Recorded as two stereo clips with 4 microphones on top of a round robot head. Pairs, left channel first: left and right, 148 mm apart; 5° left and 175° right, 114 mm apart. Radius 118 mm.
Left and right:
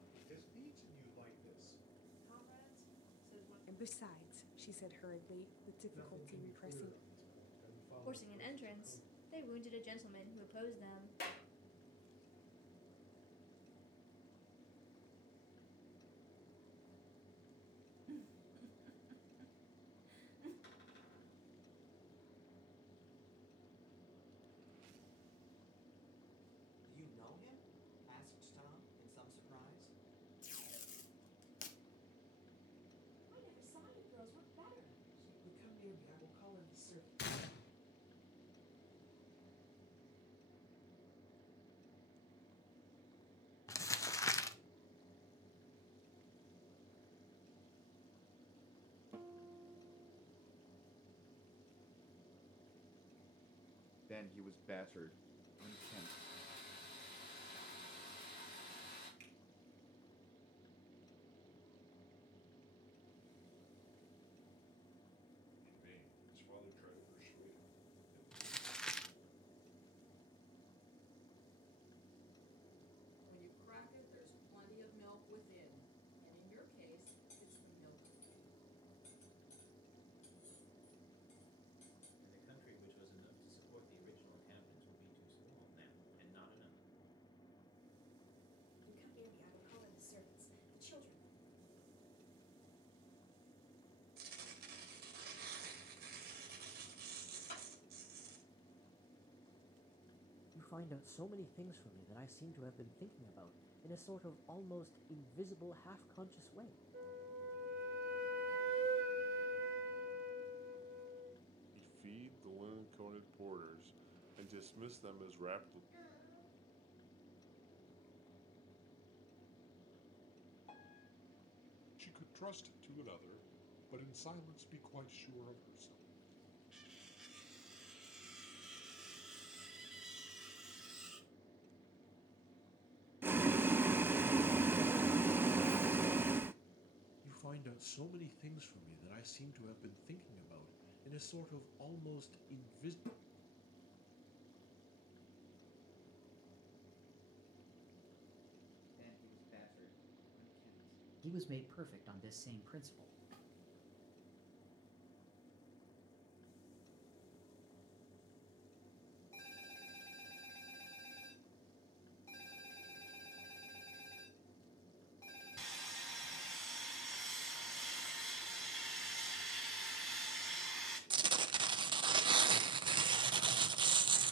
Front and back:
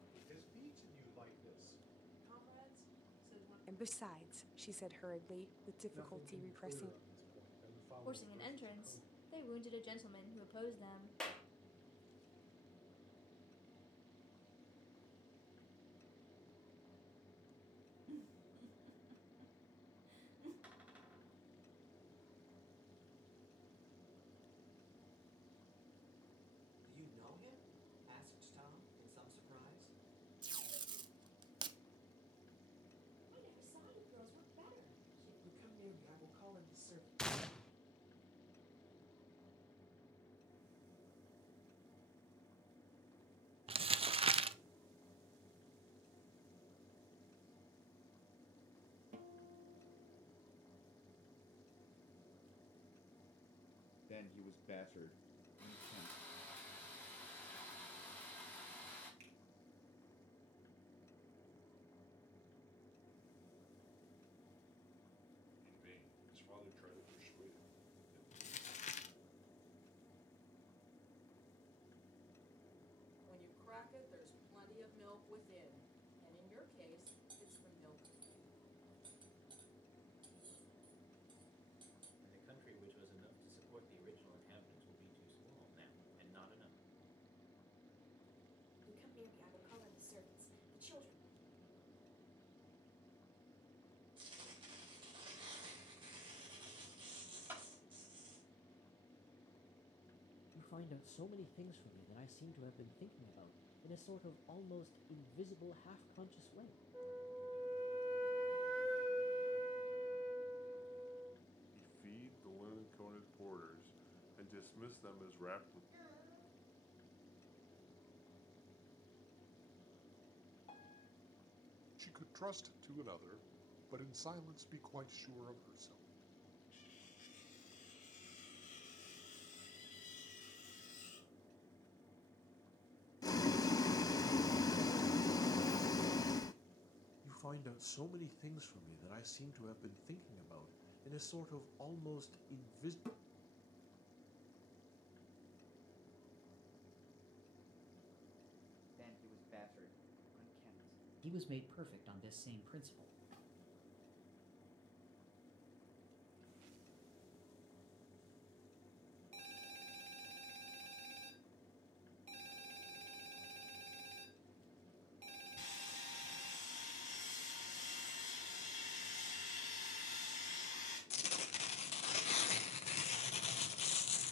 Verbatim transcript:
And besides, she said hurriedly, with difficulty repressing... Forcing an entrance, they wounded a gentleman who opposed them. You know him? Asked Tom in some surprise. I never saw you girls. What better? So if you come near me, I will call in the servant. Then he was battered, unkempt. In vain, his father tried to persuade him. When you crack it, there's plenty of milk within. And in your case, it's the milk of you. Country which was enough to support the original inhabitants will be too small now, and not enough. You come near me, I will call in the servants, the children. You find out so many things from me that I seem to have been thinking about in a sort of almost invisible, half-conscious way. Feed the linen-coated porters and dismiss them as wrapped. She could trust to another, but in silence be quite sure of herself. You find out so many things from me that I seem to have been thinking about in a sort of almost invisible... Then he was battered, unkempt. He was made perfect on this same principle.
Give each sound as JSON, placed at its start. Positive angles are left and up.
{"t": 0.1, "sound": "a man speaking", "azimuth_deg": 105, "distance_m": 6.5}
{"t": 2.2, "sound": "a woman speaking", "azimuth_deg": 140, "distance_m": 3.5}
{"t": 3.7, "sound": "a woman speaking", "azimuth_deg": 100, "distance_m": 0.6}
{"t": 5.9, "sound": "a man speaking", "azimuth_deg": 125, "distance_m": 3.0}
{"t": 8.1, "sound": "a woman speaking", "azimuth_deg": 55, "distance_m": 1.4}
{"t": 11.2, "sound": "a clap", "azimuth_deg": 90, "distance_m": 3.0}
{"t": 18.1, "sound": "a giggle", "azimuth_deg": -140, "distance_m": 3.0}
{"t": 20.6, "sound": "a cupboard door", "azimuth_deg": 110, "distance_m": 2.5}
{"t": 26.9, "sound": "a man speaking", "azimuth_deg": 150, "distance_m": 4.0}
{"t": 30.4, "sound": "tape being pulled", "azimuth_deg": 140, "distance_m": 0.5}
{"t": 33.3, "sound": "a woman speaking", "azimuth_deg": -160, "distance_m": 2.5}
{"t": 35.4, "sound": "a woman speaking", "azimuth_deg": 125, "distance_m": 3.5}
{"t": 37.2, "sound": "a gunshot", "azimuth_deg": 90, "distance_m": 0.7}
{"t": 43.7, "sound": "crumpling", "azimuth_deg": 160, "distance_m": 0.6}
{"t": 49.1, "sound": "a guitar", "azimuth_deg": -165, "distance_m": 1.1}
{"t": 54.1, "sound": "a man speaking", "azimuth_deg": 5, "distance_m": 0.7}
{"t": 55.6, "sound": "sawing", "azimuth_deg": 80, "distance_m": 4.0}
{"t": 59.2, "sound": "a finger snap", "azimuth_deg": -140, "distance_m": 2.0}
{"t": 65.6, "sound": "a man speaking", "azimuth_deg": 105, "distance_m": 4.5}
{"t": 68.3, "sound": "crumpling", "azimuth_deg": 5, "distance_m": 0.8}
{"t": 73.2, "sound": "a woman speaking", "azimuth_deg": 100, "distance_m": 5.0}
{"t": 77.1, "sound": "cutlery clinking", "azimuth_deg": 140, "distance_m": 1.7}
{"t": 82.2, "sound": "a man speaking", "azimuth_deg": 115, "distance_m": 4.5}
{"t": 88.9, "sound": "a woman speaking", "azimuth_deg": 110, "distance_m": 5.0}
{"t": 94.2, "sound": "tearing paper", "azimuth_deg": -115, "distance_m": 1.7}
{"t": 97.5, "sound": "a clap", "azimuth_deg": 115, "distance_m": 5.0}
{"t": 100.5, "sound": "a man speaking", "azimuth_deg": 15, "distance_m": 0.5}
{"t": 106.9, "sound": "a flute", "azimuth_deg": -95, "distance_m": 1.2}
{"t": 111.8, "sound": "a man speaking", "azimuth_deg": -65, "distance_m": 0.8}
{"t": 115.9, "sound": "a child speaking", "azimuth_deg": 130, "distance_m": 2.5}
{"t": 120.7, "sound": "a piano", "azimuth_deg": 40, "distance_m": 1.4}
{"t": 122.0, "sound": "a man speaking", "azimuth_deg": 130, "distance_m": 0.8}
{"t": 126.7, "sound": "cutlery clinking", "azimuth_deg": -5, "distance_m": 1.1}
{"t": 133.2, "sound": "boiling", "azimuth_deg": -20, "distance_m": 0.5}
{"t": 137.2, "sound": "a man speaking", "azimuth_deg": 70, "distance_m": 0.9}
{"t": 143.1, "sound": "a thud", "azimuth_deg": 95, "distance_m": 4.5}
{"t": 149.0, "sound": "a man speaking", "azimuth_deg": 105, "distance_m": 1.1}
{"t": 151.2, "sound": "a man speaking", "azimuth_deg": -150, "distance_m": 0.8}
{"t": 153.3, "sound": "a splash", "azimuth_deg": -135, "distance_m": 1.2}
{"t": 159.3, "sound": "a ringtone", "azimuth_deg": 165, "distance_m": 1.4}
{"t": 165.6, "sound": "sawing", "azimuth_deg": 0, "distance_m": 3.0}
{"t": 171.1, "sound": "tearing paper", "azimuth_deg": -30, "distance_m": 0.5}